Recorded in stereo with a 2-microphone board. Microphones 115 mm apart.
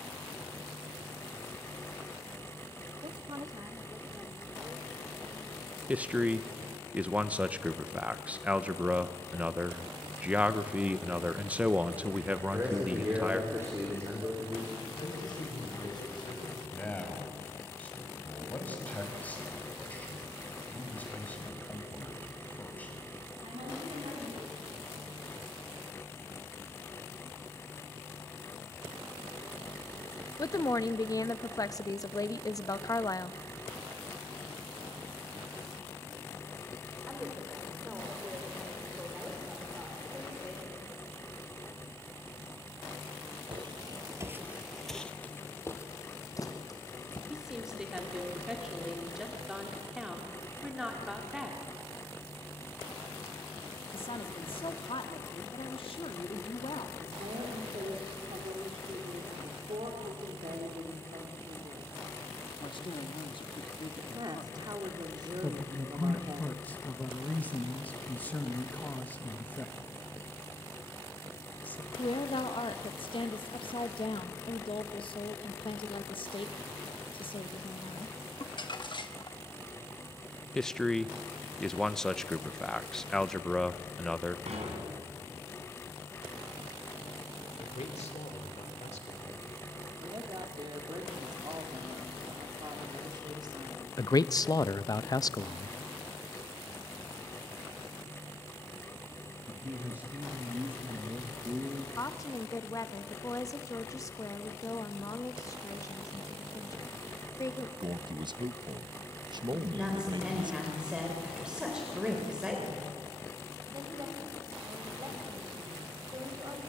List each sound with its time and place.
3.0 s a woman speaking: 55° right (ahead or behind), 1.2 m; by 5.8 s centre (ahead or behind), 4.5 m
5.9 s a man speaking: 15° right (ahead or behind), 0.9 m
12.5 s a man speaking: 25° right (ahead or behind), 3 m
14.8 s a man speaking: 40° left (ahead or behind), 6.5 m
16.7 s a man speaking: 15° left (ahead or behind), 4.5 m
23.4 s a woman speaking: 65° right (ahead or behind), 9 m
30.4 s a woman speaking: 35° left (ahead or behind), 0.7 m
37.1 s a woman speaking: 10° right (ahead or behind), 4 m
43.5 s footsteps: 50° right (ahead or behind), 1.3 m; by 47.2 s 35° left (ahead or behind), 3 m
47.3 s a woman speaking: 5° right (ahead or behind), 2.5 m
53.9 s a woman speaking: 55° left (ahead or behind), 2 m
57.0 s a woman speaking: 65° right (ahead or behind), 3 m
62.6 s a man speaking: 50° left (ahead or behind), 1.4 m
64.0 s a woman speaking: 40° right (ahead or behind), 2.5 m
65.4 s a man speaking: 15° left (ahead or behind), 1.3 m
72.0 s a woman speaking: 50° left (ahead or behind), 1.4 m
78.4 s crumpling: 45° left (ahead or behind), 1.3 m
80.5 s a man speaking: 5° left (ahead or behind), 0.6 m
84.5 s dishes clattering: 75° right (ahead or behind), 5 m
87.6 s a man speaking: 80° left, 3 m
90.0 s a woman speaking: 40° right (ahead or behind), 2.5 m
94.0 s a man speaking: 35° left (ahead or behind), 0.6 m
99.5 s a man speaking: 20° right (ahead or behind), 1.3 m
102.0 s a woman speaking: 30° left (ahead or behind), 1.3 m
107.8 s a man speaking: 45° right (ahead or behind), 0.7 m
109.5 s a woman speaking: 5° right (ahead or behind), 3.5 m
113.7 s a woman speaking: 35° right (ahead or behind), 4.5 m